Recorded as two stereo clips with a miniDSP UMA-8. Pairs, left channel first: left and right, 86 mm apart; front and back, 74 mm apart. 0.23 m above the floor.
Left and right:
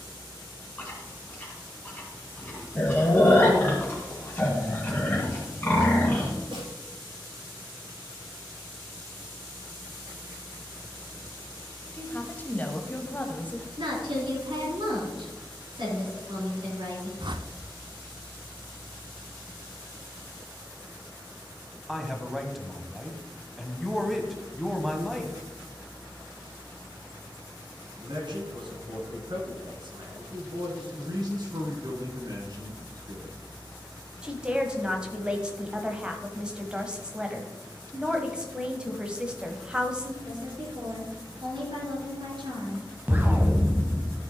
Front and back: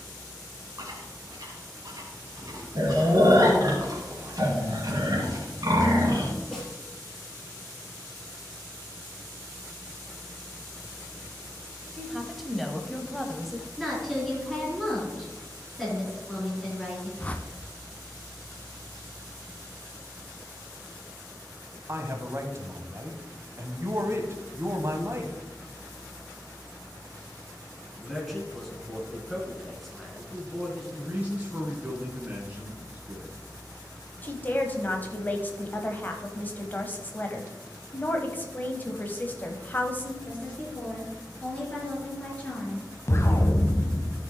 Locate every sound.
0.8 s chewing: 155° left, 2.5 m
6.5 s a snare drum: 80° right, 3.5 m
11.9 s a woman speaking: 95° left, 1.1 m
13.8 s a woman speaking: 90° right, 3.5 m
17.2 s a whoosh: 70° right, 0.6 m
21.9 s a man speaking: straight behind, 1.2 m
28.0 s a man speaking: 90° right, 2.5 m
31.0 s a man speaking: 115° right, 1.9 m
34.2 s a woman speaking: 25° right, 1.2 m
40.2 s a woman speaking: 70° right, 3.5 m
43.1 s an explosion: 30° right, 1.1 m